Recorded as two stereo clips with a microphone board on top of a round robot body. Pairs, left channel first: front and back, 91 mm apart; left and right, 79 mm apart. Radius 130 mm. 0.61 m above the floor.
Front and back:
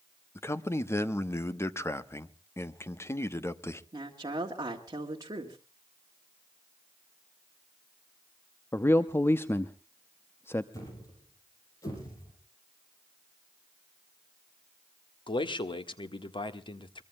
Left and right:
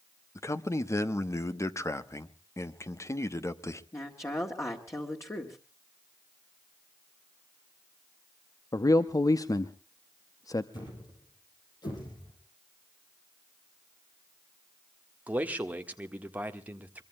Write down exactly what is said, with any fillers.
The company then renewed their trapping and continued it up the hill. Now, child, I tell the truth. A real policeman said. Glacial lakes may be divided into three.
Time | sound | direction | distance
0.3 | a man speaking | 50° left | 1.2 m
3.9 | a woman speaking | 140° left | 2 m
8.7 | a man speaking | 60° left | 0.9 m
10.7 | a thud | 55° left | 6.5 m
15.3 | a man speaking | 20° right | 1.7 m